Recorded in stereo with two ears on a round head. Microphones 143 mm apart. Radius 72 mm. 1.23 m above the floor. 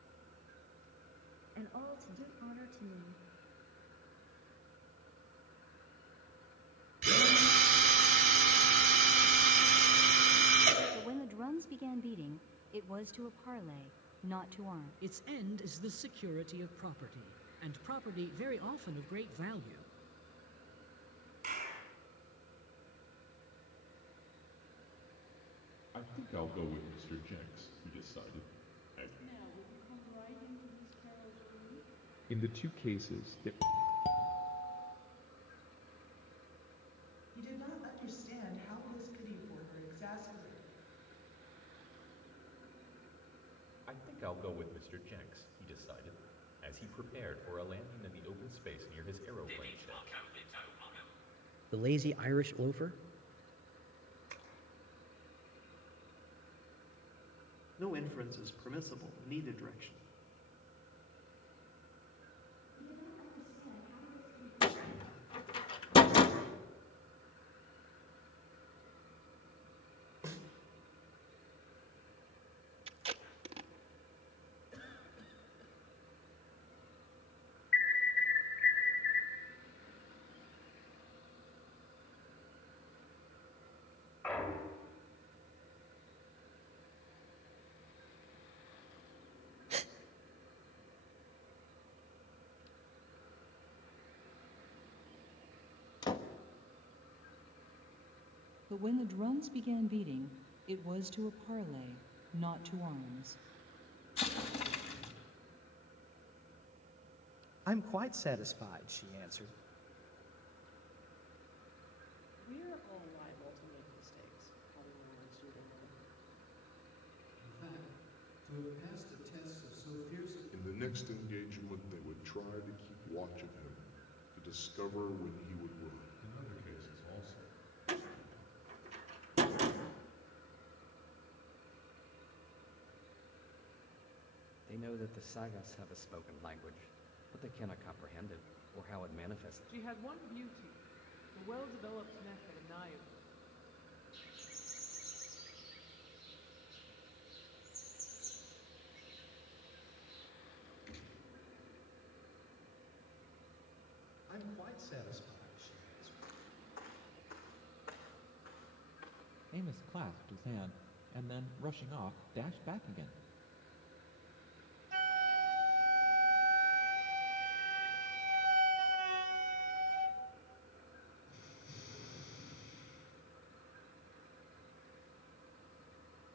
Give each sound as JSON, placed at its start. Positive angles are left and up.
{"t": 1.6, "sound": "a woman speaking", "side_deg": -75, "distance_m": 1.1}
{"t": 7.0, "sound": "a drill", "side_deg": -50, "distance_m": 5.0}
{"t": 10.9, "sound": "a woman speaking", "side_deg": -10, "distance_m": 0.7}
{"t": 15.0, "sound": "a man speaking", "side_deg": -75, "distance_m": 0.7}
{"t": 21.4, "sound": "a clap", "side_deg": -50, "distance_m": 7.0}
{"t": 25.9, "sound": "a man speaking", "side_deg": 40, "distance_m": 2.0}
{"t": 29.2, "sound": "a woman speaking", "side_deg": 50, "distance_m": 3.0}
{"t": 32.3, "sound": "a man speaking", "side_deg": 10, "distance_m": 0.6}
{"t": 33.6, "sound": "a doorbell", "side_deg": 45, "distance_m": 1.8}
{"t": 37.4, "sound": "a woman speaking", "side_deg": 75, "distance_m": 9.5}
{"t": 43.9, "sound": "a man speaking", "side_deg": -10, "distance_m": 1.7}
{"t": 49.5, "sound": "whispering", "side_deg": 10, "distance_m": 4.0}
{"t": 51.7, "sound": "a man speaking", "side_deg": -60, "distance_m": 0.7}
{"t": 54.3, "sound": "tapping", "side_deg": -55, "distance_m": 4.0}
{"t": 57.8, "sound": "a man speaking", "side_deg": 10, "distance_m": 2.0}
{"t": 62.8, "sound": "a woman speaking", "side_deg": 85, "distance_m": 8.0}
{"t": 64.6, "sound": "a door slam", "side_deg": 35, "distance_m": 1.4}
{"t": 70.2, "sound": "a snare drum", "side_deg": -20, "distance_m": 3.0}
{"t": 72.9, "sound": "tape being pulled", "side_deg": -35, "distance_m": 0.8}
{"t": 74.7, "sound": "a cough", "side_deg": 0, "distance_m": 5.5}
{"t": 77.7, "sound": "an alarm", "side_deg": 75, "distance_m": 9.5}
{"t": 84.2, "sound": "a clunk", "side_deg": 10, "distance_m": 2.5}
{"t": 89.7, "sound": "a gasp", "side_deg": -40, "distance_m": 0.6}
{"t": 96.0, "sound": "a door slam", "side_deg": 25, "distance_m": 1.5}
{"t": 98.7, "sound": "a woman speaking", "side_deg": -35, "distance_m": 1.1}
{"t": 104.2, "sound": "an explosion", "side_deg": 40, "distance_m": 3.5}
{"t": 107.7, "sound": "a man speaking", "side_deg": -15, "distance_m": 0.9}
{"t": 112.4, "sound": "a woman speaking", "side_deg": 45, "distance_m": 2.5}
{"t": 117.4, "sound": "a man speaking", "side_deg": 20, "distance_m": 9.0}
{"t": 120.5, "sound": "a man speaking", "side_deg": 45, "distance_m": 3.0}
{"t": 126.2, "sound": "a man speaking", "side_deg": 80, "distance_m": 5.5}
{"t": 127.9, "sound": "a door slam", "side_deg": -45, "distance_m": 1.9}
{"t": 134.7, "sound": "a man speaking", "side_deg": 5, "distance_m": 1.5}
{"t": 139.7, "sound": "a woman speaking", "side_deg": 10, "distance_m": 2.5}
{"t": 144.1, "sound": "a bird", "side_deg": -5, "distance_m": 7.0}
{"t": 150.9, "sound": "a gunshot", "side_deg": 70, "distance_m": 5.5}
{"t": 154.3, "sound": "a man speaking", "side_deg": 80, "distance_m": 4.0}
{"t": 156.2, "sound": "footsteps", "side_deg": 60, "distance_m": 3.5}
{"t": 159.5, "sound": "a man speaking", "side_deg": -25, "distance_m": 0.7}
{"t": 164.9, "sound": "a flute", "side_deg": -50, "distance_m": 1.6}
{"t": 171.3, "sound": "an explosion", "side_deg": 65, "distance_m": 3.5}